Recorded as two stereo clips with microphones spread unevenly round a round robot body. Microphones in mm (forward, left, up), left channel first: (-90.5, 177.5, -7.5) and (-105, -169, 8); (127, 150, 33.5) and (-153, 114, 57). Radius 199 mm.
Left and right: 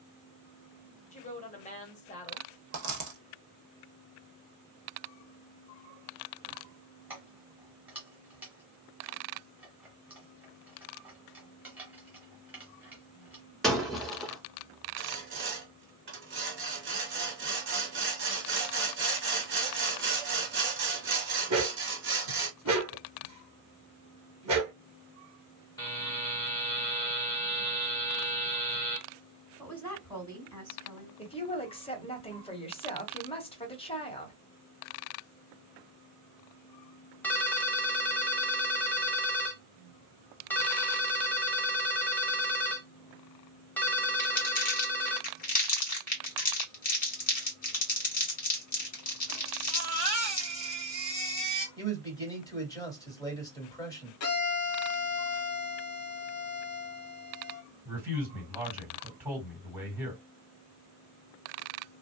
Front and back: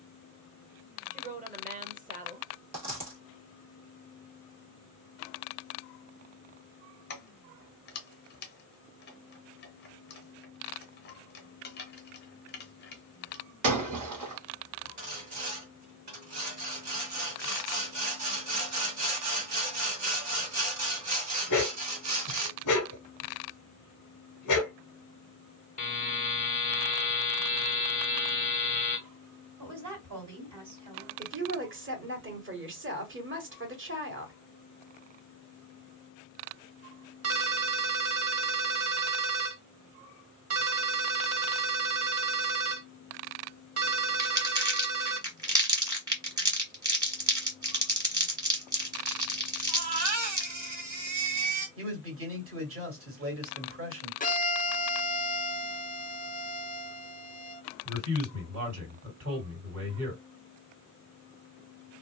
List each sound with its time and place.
1.1 s a woman speaking: 135° left, 1.2 m
2.7 s a dropped coin: 130° right, 1.1 m
7.1 s keys jangling: 5° right, 0.7 m
13.6 s breaking glass: 175° left, 1.3 m
15.0 s sawing: 145° right, 1.5 m
21.5 s a dog barking: 35° right, 0.9 m
25.8 s a buzzer: 20° left, 1.0 m
29.6 s a woman speaking: 170° right, 2.0 m
31.2 s a woman speaking: 155° left, 1.3 m
37.2 s a ringtone: 170° left, 1.0 m
44.2 s crumpling: 115° left, 1.7 m
49.7 s a baby crying: 165° right, 1.7 m
51.8 s a man speaking: 160° left, 1.7 m
54.2 s a violin: 60° left, 0.6 m
57.9 s a man speaking: straight behind, 2 m